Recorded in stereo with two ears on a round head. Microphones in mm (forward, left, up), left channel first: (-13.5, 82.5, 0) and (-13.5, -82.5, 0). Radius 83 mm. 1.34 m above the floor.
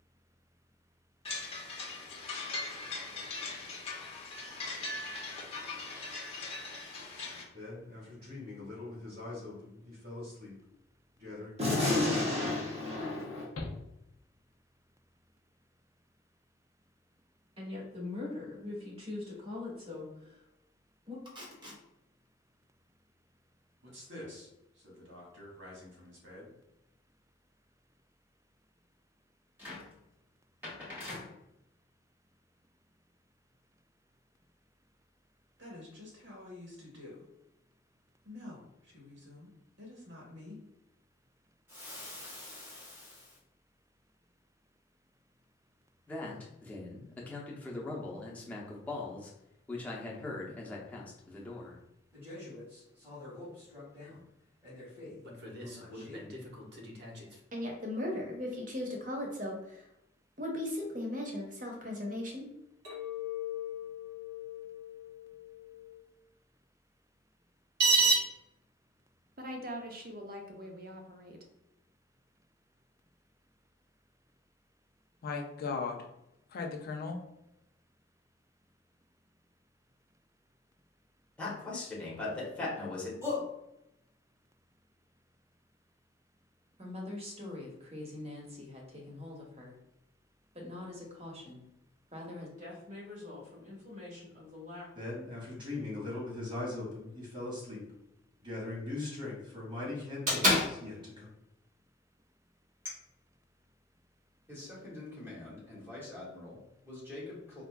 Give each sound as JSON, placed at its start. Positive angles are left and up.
{"t": 1.2, "sound": "a chime", "side_deg": 35, "distance_m": 0.8}
{"t": 7.5, "sound": "a man speaking", "side_deg": -55, "distance_m": 1.8}
{"t": 11.6, "sound": "a gunshot", "side_deg": -35, "distance_m": 1.0}
{"t": 13.6, "sound": "a shout", "side_deg": 85, "distance_m": 0.7}
{"t": 17.6, "sound": "a woman speaking", "side_deg": -35, "distance_m": 1.8}
{"t": 21.2, "sound": "tape being pulled", "side_deg": -25, "distance_m": 0.9}
{"t": 23.8, "sound": "a man speaking", "side_deg": -75, "distance_m": 1.3}
{"t": 29.6, "sound": "a cupboard door", "side_deg": -10, "distance_m": 1.0}
{"t": 35.6, "sound": "a woman speaking", "side_deg": -70, "distance_m": 0.8}
{"t": 41.7, "sound": "frying", "side_deg": -15, "distance_m": 1.5}
{"t": 46.1, "sound": "a man speaking", "side_deg": 10, "distance_m": 0.7}
{"t": 52.1, "sound": "a man speaking", "side_deg": -15, "distance_m": 1.6}
{"t": 55.2, "sound": "a man speaking", "side_deg": -65, "distance_m": 1.1}
{"t": 57.5, "sound": "a woman speaking", "side_deg": -40, "distance_m": 0.7}
{"t": 62.9, "sound": "a clink", "side_deg": -60, "distance_m": 1.8}
{"t": 67.8, "sound": "an alarm", "side_deg": -65, "distance_m": 0.9}
{"t": 69.4, "sound": "a woman speaking", "side_deg": -50, "distance_m": 0.5}
{"t": 75.2, "sound": "a woman speaking", "side_deg": 55, "distance_m": 0.6}
{"t": 81.4, "sound": "a man speaking", "side_deg": 5, "distance_m": 1.2}
{"t": 83.2, "sound": "a shout", "side_deg": -15, "distance_m": 1.8}
{"t": 86.8, "sound": "a woman speaking", "side_deg": -30, "distance_m": 0.8}
{"t": 92.6, "sound": "a woman speaking", "side_deg": -45, "distance_m": 1.6}
{"t": 95.0, "sound": "a man speaking", "side_deg": -25, "distance_m": 1.8}
{"t": 100.3, "sound": "a door slam", "side_deg": -45, "distance_m": 1.6}
{"t": 102.8, "sound": "a clink", "side_deg": -10, "distance_m": 1.5}
{"t": 104.5, "sound": "a man speaking", "side_deg": -10, "distance_m": 1.7}